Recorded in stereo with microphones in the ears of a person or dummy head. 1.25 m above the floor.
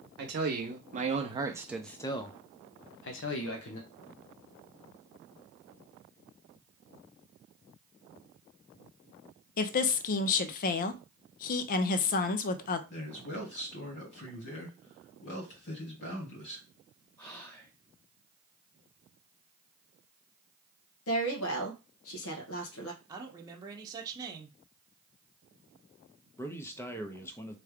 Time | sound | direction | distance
0.2 | a man speaking | 55° right (ahead or behind) | 1.0 m
9.6 | a woman speaking | 50° left (ahead or behind) | 0.6 m
12.9 | a man speaking | 65° left (ahead or behind) | 2.5 m
17.2 | whispering | 20° left (ahead or behind) | 1.1 m
21.1 | a woman speaking | 70° left (ahead or behind) | 1.4 m
23.1 | a man speaking | 20° right (ahead or behind) | 0.8 m
26.4 | a man speaking | 15° left (ahead or behind) | 0.7 m